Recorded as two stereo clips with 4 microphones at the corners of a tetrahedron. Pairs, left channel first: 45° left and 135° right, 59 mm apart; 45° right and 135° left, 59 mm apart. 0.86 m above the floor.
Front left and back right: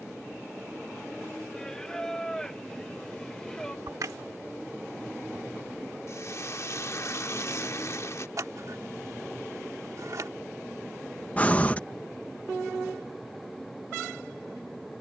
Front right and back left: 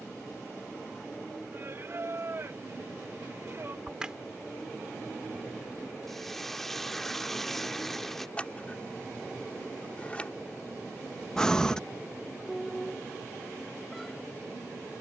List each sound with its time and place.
1.5 s singing: 120° left
3.9 s a crack: 145° right
6.1 s frying: 40° left
8.4 s scissors: 110° right
11.4 s breathing: 20° left